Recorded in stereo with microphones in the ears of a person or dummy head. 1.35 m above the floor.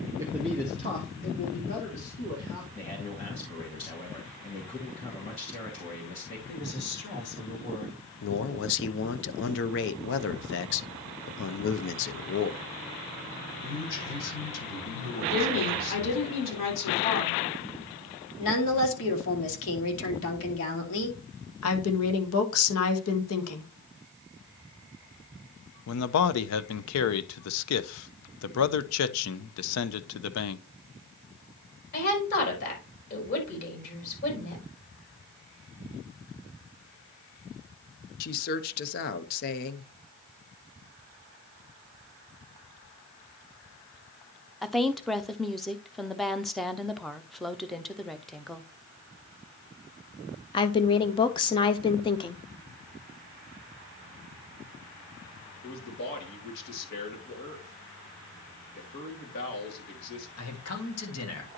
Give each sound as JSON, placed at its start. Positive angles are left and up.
{"t": 0.2, "sound": "a man speaking", "side_deg": -20, "distance_m": 0.9}
{"t": 2.8, "sound": "a man speaking", "side_deg": 30, "distance_m": 2.0}
{"t": 6.5, "sound": "a woman speaking", "side_deg": 55, "distance_m": 2.5}
{"t": 8.2, "sound": "a man speaking", "side_deg": 60, "distance_m": 0.7}
{"t": 13.6, "sound": "a man speaking", "side_deg": 85, "distance_m": 5.5}
{"t": 15.3, "sound": "a woman speaking", "side_deg": 70, "distance_m": 4.5}
{"t": 18.4, "sound": "a woman speaking", "side_deg": 75, "distance_m": 2.5}
{"t": 21.6, "sound": "a woman speaking", "side_deg": 80, "distance_m": 1.5}
{"t": 25.9, "sound": "a man speaking", "side_deg": 85, "distance_m": 0.6}
{"t": 31.9, "sound": "a woman speaking", "side_deg": 50, "distance_m": 4.5}
{"t": 38.2, "sound": "a woman speaking", "side_deg": 50, "distance_m": 0.7}
{"t": 44.6, "sound": "a woman speaking", "side_deg": 5, "distance_m": 0.6}
{"t": 50.5, "sound": "a woman speaking", "side_deg": 25, "distance_m": 0.6}
{"t": 55.6, "sound": "a man speaking", "side_deg": 55, "distance_m": 3.0}
{"t": 60.4, "sound": "a man speaking", "side_deg": 80, "distance_m": 2.5}